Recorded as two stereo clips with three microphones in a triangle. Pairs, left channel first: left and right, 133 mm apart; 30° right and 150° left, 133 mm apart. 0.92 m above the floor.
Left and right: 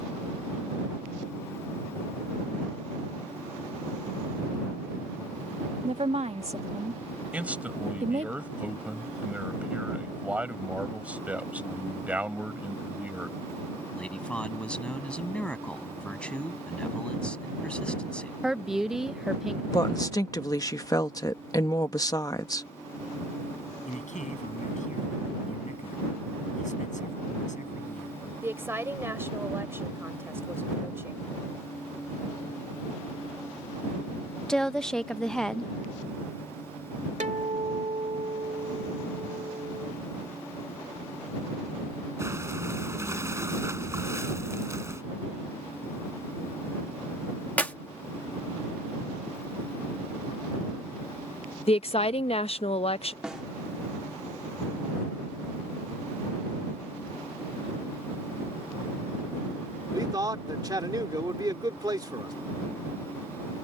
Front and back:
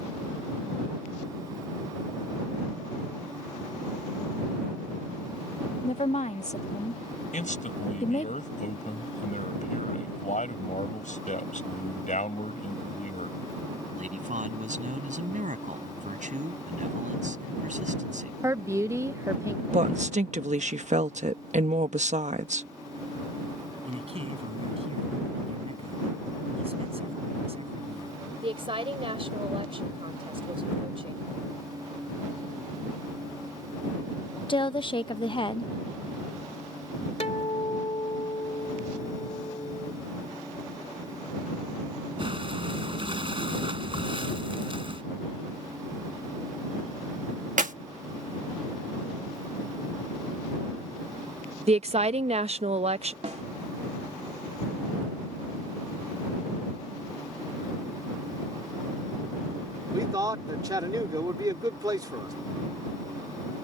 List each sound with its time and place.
5.8 s a woman speaking: 55° right
7.3 s a man speaking: 10° right
13.9 s a man speaking: 170° left
18.4 s a woman speaking: 175° right
19.7 s a woman speaking: 145° left
23.9 s a man speaking: 110° left
28.4 s a woman speaking: 160° right
34.5 s a woman speaking: 5° left
37.2 s a guitar: 65° right
42.2 s breathing: 160° right
47.6 s a clap: 165° left
51.7 s a woman speaking: 125° left
53.2 s a snare drum: 175° right
59.9 s a man speaking: 150° right